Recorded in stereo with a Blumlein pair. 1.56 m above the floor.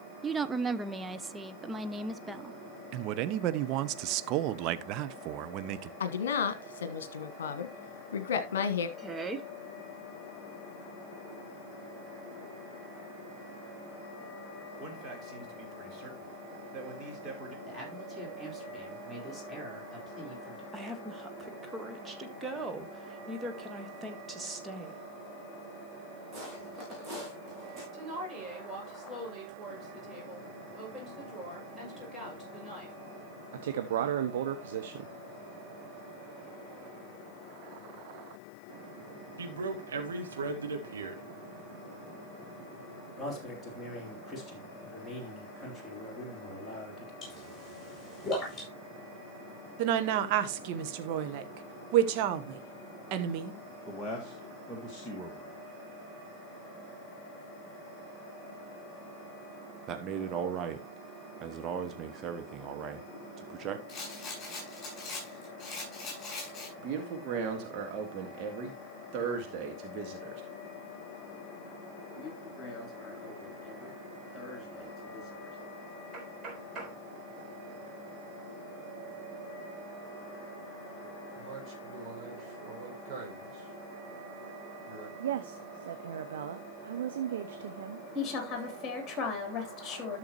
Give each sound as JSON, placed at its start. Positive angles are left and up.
{"t": 0.2, "sound": "a woman speaking", "azimuth_deg": -15, "distance_m": 0.6}
{"t": 2.9, "sound": "a man speaking", "azimuth_deg": -40, "distance_m": 0.6}
{"t": 6.0, "sound": "a woman speaking", "azimuth_deg": 65, "distance_m": 1.2}
{"t": 9.0, "sound": "a woman speaking", "azimuth_deg": -10, "distance_m": 1.0}
{"t": 14.8, "sound": "a man speaking", "azimuth_deg": -25, "distance_m": 3.5}
{"t": 17.6, "sound": "a man speaking", "azimuth_deg": -5, "distance_m": 4.5}
{"t": 20.7, "sound": "a woman speaking", "azimuth_deg": -15, "distance_m": 1.7}
{"t": 26.3, "sound": "footsteps", "azimuth_deg": -15, "distance_m": 5.5}
{"t": 27.9, "sound": "a woman speaking", "azimuth_deg": -20, "distance_m": 6.5}
{"t": 33.5, "sound": "a man speaking", "azimuth_deg": -60, "distance_m": 0.7}
{"t": 39.4, "sound": "a man speaking", "azimuth_deg": -70, "distance_m": 1.7}
{"t": 43.2, "sound": "a man speaking", "azimuth_deg": 5, "distance_m": 3.0}
{"t": 47.2, "sound": "a pop", "azimuth_deg": 10, "distance_m": 7.5}
{"t": 49.8, "sound": "a woman speaking", "azimuth_deg": -45, "distance_m": 1.2}
{"t": 53.9, "sound": "a man speaking", "azimuth_deg": 5, "distance_m": 1.9}
{"t": 59.9, "sound": "a man speaking", "azimuth_deg": -30, "distance_m": 0.9}
{"t": 63.9, "sound": "a rattle", "azimuth_deg": 20, "distance_m": 7.5}
{"t": 66.8, "sound": "a man speaking", "azimuth_deg": -40, "distance_m": 1.9}
{"t": 72.1, "sound": "a man speaking", "azimuth_deg": 25, "distance_m": 9.0}
{"t": 76.1, "sound": "knocking", "azimuth_deg": -30, "distance_m": 3.5}
{"t": 81.3, "sound": "a man speaking", "azimuth_deg": -30, "distance_m": 5.0}
{"t": 85.2, "sound": "a woman speaking", "azimuth_deg": -60, "distance_m": 0.6}
{"t": 88.2, "sound": "a woman speaking", "azimuth_deg": 25, "distance_m": 3.5}